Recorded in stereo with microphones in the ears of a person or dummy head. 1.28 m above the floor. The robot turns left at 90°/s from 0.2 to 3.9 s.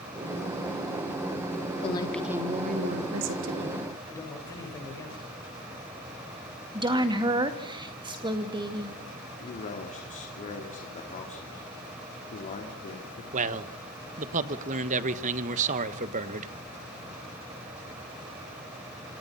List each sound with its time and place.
1.8 s a woman speaking: 35° left, 3 m; by 3.8 s 145° right, 3 m
4.1 s a man speaking: 20° left (ahead or behind), 5 m
6.7 s a woman speaking: 20° right (ahead or behind), 2.5 m
9.4 s a man speaking: 40° left (ahead or behind), 3 m
13.3 s a man speaking: 40° right (ahead or behind), 1.4 m